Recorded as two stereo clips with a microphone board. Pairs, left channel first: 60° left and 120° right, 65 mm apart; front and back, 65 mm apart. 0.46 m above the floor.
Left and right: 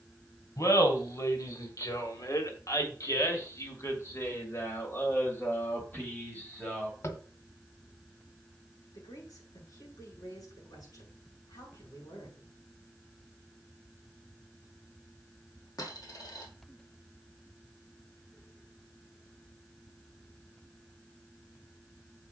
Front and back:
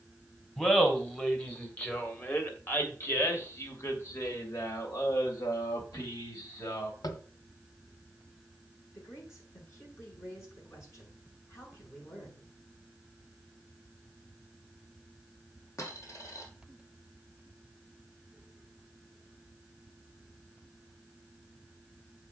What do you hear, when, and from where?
0.6 s laughter: 80° left, 2.5 m; by 6.9 s 5° right, 2.5 m
7.0 s tapping: 15° left, 1.2 m
8.9 s a man speaking: 45° left, 6.5 m
15.8 s a dropped coin: 40° left, 3 m